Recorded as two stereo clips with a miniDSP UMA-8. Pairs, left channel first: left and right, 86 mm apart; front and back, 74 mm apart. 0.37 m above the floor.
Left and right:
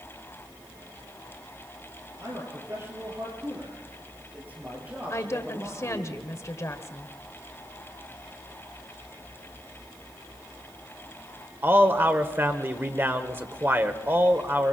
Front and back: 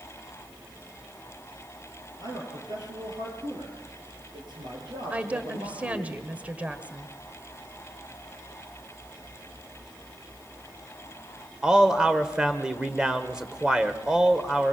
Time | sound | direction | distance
2.2 | a man speaking | 145° right | 7 m
5.1 | a woman speaking | 120° left | 1.2 m
11.6 | a man speaking | 110° right | 1.4 m